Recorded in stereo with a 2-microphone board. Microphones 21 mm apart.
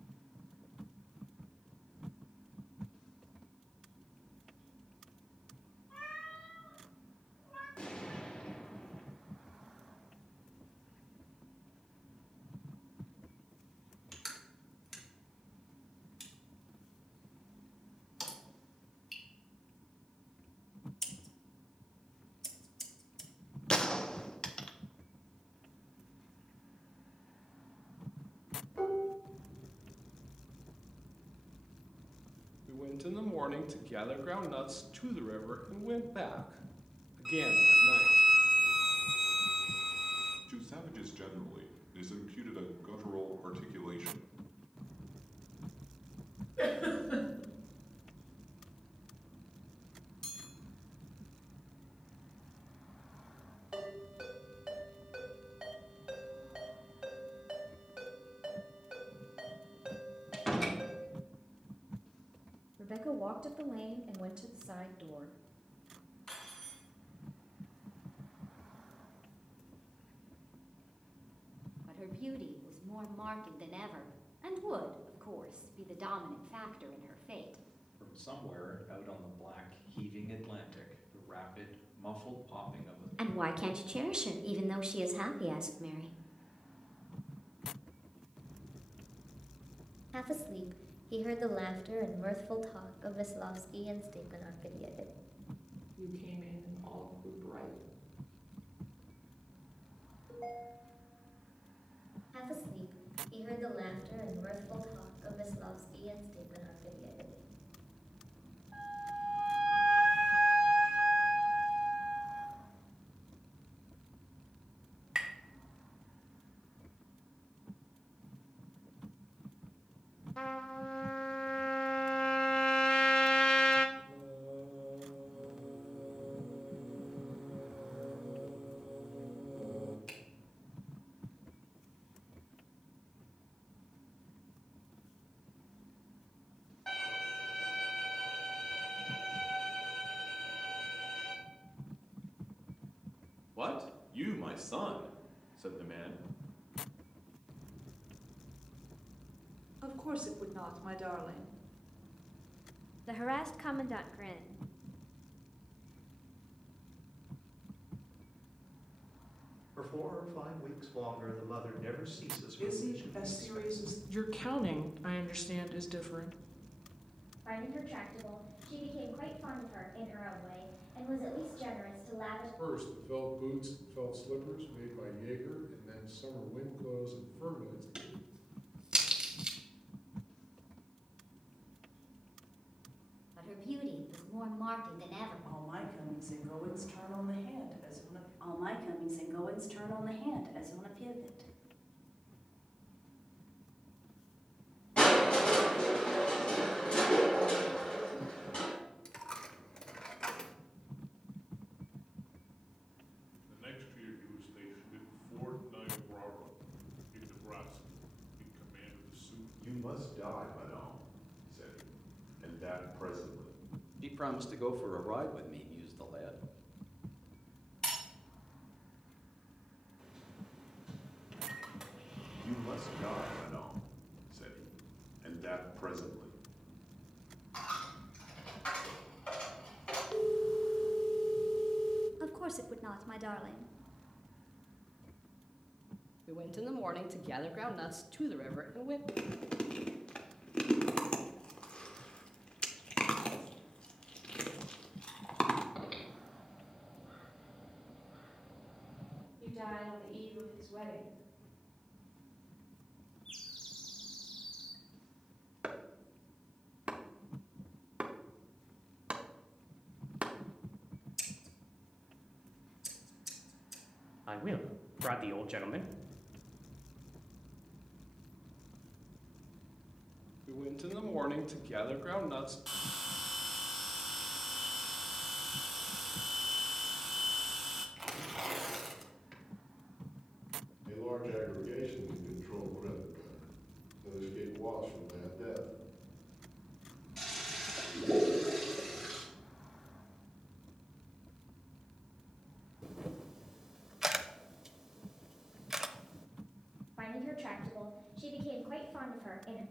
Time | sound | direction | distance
5.9 | a cat meowing | 85° left | 3 m
7.8 | an explosion | 60° left (ahead or behind) | 1.1 m
14.1 | crushing | 15° left (ahead or behind) | 1.8 m
21.0 | scissors | 15° left (ahead or behind) | 1.0 m
23.7 | a gunshot | 40° left (ahead or behind) | 0.6 m
28.8 | dishes clattering | 70° left (ahead or behind) | 2 m
32.7 | a man speaking | 10° right (ahead or behind) | 0.8 m
37.2 | a violin | centre (ahead or behind) | 1.2 m
40.5 | a man speaking | 40° right (ahead or behind) | 1.3 m
46.6 | a giggle | 60° left (ahead or behind) | 1.9 m
50.2 | a chime | 30° left (ahead or behind) | 3 m
53.7 | a ringtone | 35° right (ahead or behind) | 2 m
60.3 | a door slam | 10° left (ahead or behind) | 1.5 m
62.8 | a woman speaking | 45° right (ahead or behind) | 0.7 m
66.3 | cutlery clinking | 35° left (ahead or behind) | 3 m
71.9 | a woman speaking | 55° right (ahead or behind) | 1.0 m
78.0 | a man speaking | 55° left (ahead or behind) | 1.7 m
83.2 | a woman speaking | 40° right (ahead or behind) | 1.0 m
90.1 | a woman speaking | 5° right (ahead or behind) | 0.8 m
96.0 | a woman speaking | 35° right (ahead or behind) | 1.3 m
100.3 | a ringtone | 50° left (ahead or behind) | 1.8 m
102.3 | a woman speaking | 10° right (ahead or behind) | 3 m
108.7 | a flute | 40° right (ahead or behind) | 1.8 m
115.2 | tapping | 35° right (ahead or behind) | 1.0 m
120.4 | a trumpet | 40° left (ahead or behind) | 0.7 m
124.0 | singing | 20° right (ahead or behind) | 1.1 m
130.1 | a finger snap | 35° left (ahead or behind) | 1.7 m
136.9 | a violin | 30° left (ahead or behind) | 3.5 m
143.6 | a man speaking | 25° right (ahead or behind) | 1.2 m
149.8 | a woman speaking | 65° right (ahead or behind) | 1.2 m
153.1 | a woman speaking | 25° left (ahead or behind) | 0.5 m
159.8 | a man speaking | 30° left (ahead or behind) | 2 m
162.6 | a woman speaking | 65° left (ahead or behind) | 2.5 m
164.1 | a woman speaking | 25° left (ahead or behind) | 0.7 m
167.4 | a woman speaking | 60° left (ahead or behind) | 2 m
172.6 | a man speaking | 30° left (ahead or behind) | 2.5 m
177.9 | a crack | 40° right (ahead or behind) | 1.5 m
183.4 | a woman speaking | 10° left (ahead or behind) | 1.8 m
185.4 | a woman speaking | 25° left (ahead or behind) | 3.5 m
188.4 | a woman speaking | 35° left (ahead or behind) | 2 m
195.0 | crushing | 60° left (ahead or behind) | 3 m
199.1 | a dropped coin | 35° left (ahead or behind) | 0.7 m
203.5 | a man speaking | 10° left (ahead or behind) | 2.0 m
209.6 | a man speaking | 15° left (ahead or behind) | 2.5 m
214.0 | a man speaking | centre (ahead or behind) | 1.0 m
217.8 | breaking glass | 30° left (ahead or behind) | 3 m
220.0 | a microwave | 20° right (ahead or behind) | 1.2 m
222.4 | a man speaking | 25° left (ahead or behind) | 1.5 m
227.5 | a dropped coin | 65° left (ahead or behind) | 2.5 m
230.1 | a phone ringing | 30° left (ahead or behind) | 0.5 m
232.2 | a woman speaking | 15° right (ahead or behind) | 0.7 m
236.3 | a man speaking | 5° right (ahead or behind) | 0.6 m
239.1 | chewing | 50° left (ahead or behind) | 0.7 m
245.8 | breathing | 15° left (ahead or behind) | 2.5 m
249.4 | a woman speaking | 20° left (ahead or behind) | 2.5 m
253.2 | a bird | 45° left (ahead or behind) | 1.2 m
255.6 | chopping | 80° right | 0.8 m
261.2 | scissors | 10° right (ahead or behind) | 2.0 m
264.3 | a man speaking | 40° right (ahead or behind) | 0.6 m
270.5 | a man speaking | 15° left (ahead or behind) | 0.9 m
272.7 | a bell | 5° right (ahead or behind) | 1.2 m
278.0 | tearing paper | 5° left (ahead or behind) | 1.3 m
280.9 | a man speaking | 30° left (ahead or behind) | 3 m
287.2 | a toilet flushing | 20° left (ahead or behind) | 3 m
292.8 | a camera shutter | 20° right (ahead or behind) | 0.6 m
297.0 | a woman speaking | 10° left (ahead or behind) | 1.3 m